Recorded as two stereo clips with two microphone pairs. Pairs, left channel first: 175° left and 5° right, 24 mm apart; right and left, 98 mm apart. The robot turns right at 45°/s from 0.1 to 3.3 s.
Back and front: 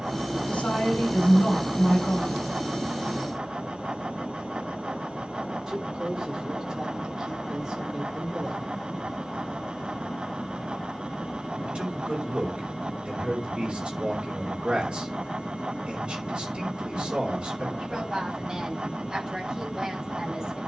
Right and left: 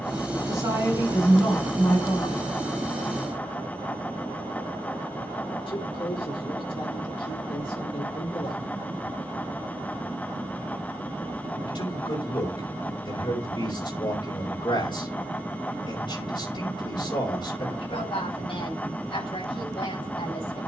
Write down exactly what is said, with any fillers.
Society is not my God. Took place as if talking to a single individual. Took a good look and heard beasts walking on the grass, and she distinctly saw a spectacle. Broke off, and after a few glances at Miss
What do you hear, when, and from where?
0.5 s a woman speaking: 140° left, 5 m; by 2.5 s 130° right, 5 m
5.7 s a man speaking: 65° right, 3.5 m
11.7 s a man speaking: 55° right, 4.5 m
17.8 s a woman speaking: 75° right, 6 m